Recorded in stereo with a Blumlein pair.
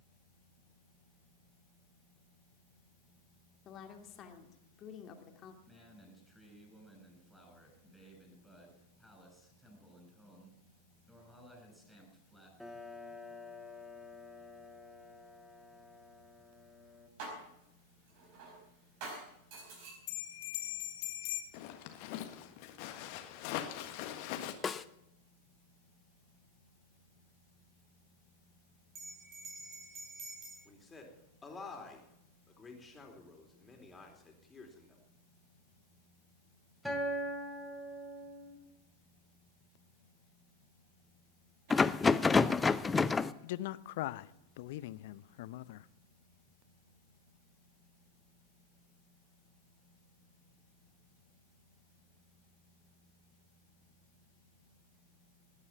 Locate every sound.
3.6 s a woman speaking: 30° left, 2.5 m
5.7 s a man speaking: straight ahead, 5.5 m
12.6 s a piano: 5° right, 1.7 m
17.2 s dishes clattering: 45° right, 5 m
20.1 s a bell: 50° left, 2.5 m
21.5 s a zipper: 45° left, 1.6 m
24.6 s a snare drum: 20° left, 0.7 m
28.9 s a bell: 35° right, 3.5 m
30.6 s a man speaking: 10° left, 4 m
36.9 s a guitar: 5° right, 3 m
41.7 s a rattle: 10° left, 0.5 m
43.4 s a man speaking: 55° left, 0.7 m